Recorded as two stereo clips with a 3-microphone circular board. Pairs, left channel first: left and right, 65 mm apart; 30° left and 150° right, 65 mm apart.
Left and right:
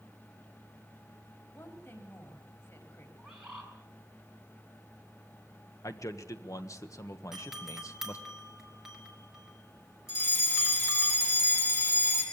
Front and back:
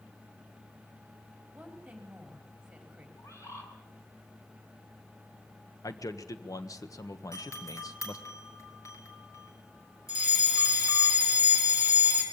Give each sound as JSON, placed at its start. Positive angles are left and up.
{"t": 1.4, "sound": "a woman speaking", "azimuth_deg": 130, "distance_m": 5.0}
{"t": 3.2, "sound": "a bird", "azimuth_deg": -10, "distance_m": 5.5}
{"t": 5.8, "sound": "a man speaking", "azimuth_deg": 55, "distance_m": 1.5}
{"t": 7.3, "sound": "a doorbell", "azimuth_deg": -10, "distance_m": 4.0}
{"t": 10.1, "sound": "a fire alarm", "azimuth_deg": 125, "distance_m": 7.0}